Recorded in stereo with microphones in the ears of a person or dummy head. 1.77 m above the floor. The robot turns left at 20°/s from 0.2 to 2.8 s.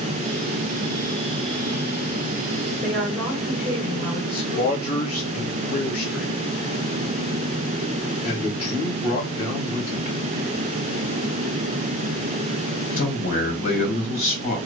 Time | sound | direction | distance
2.8 | a woman speaking | 5° left (ahead or behind) | 2 m
4.5 | a man speaking | 45° left (ahead or behind) | 1.1 m
8.2 | a man speaking | 30° left (ahead or behind) | 1.4 m
13.0 | a man speaking | 40° left (ahead or behind) | 1.3 m